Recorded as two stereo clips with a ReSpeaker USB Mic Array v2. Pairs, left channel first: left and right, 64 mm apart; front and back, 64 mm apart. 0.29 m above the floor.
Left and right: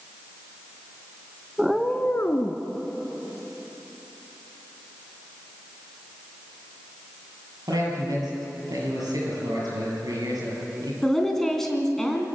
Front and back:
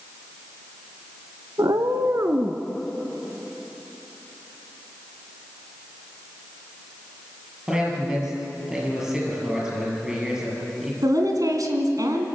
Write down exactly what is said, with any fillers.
Prior to this, the U S civil war during the three years of peace. The limitations and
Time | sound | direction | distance
1.6 | a cat meowing | 165° right | 0.8 m
7.7 | a man speaking | 100° right | 7.5 m
11.0 | a woman speaking | 175° left | 2.5 m